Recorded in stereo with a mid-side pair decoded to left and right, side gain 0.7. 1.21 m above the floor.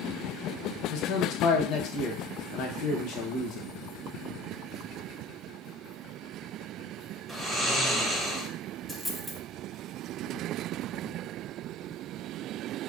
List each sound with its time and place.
0.9 s a man speaking: 60° left, 1.1 m
7.3 s snoring: 15° right, 1.3 m
8.9 s a dropped coin: 10° right, 1.4 m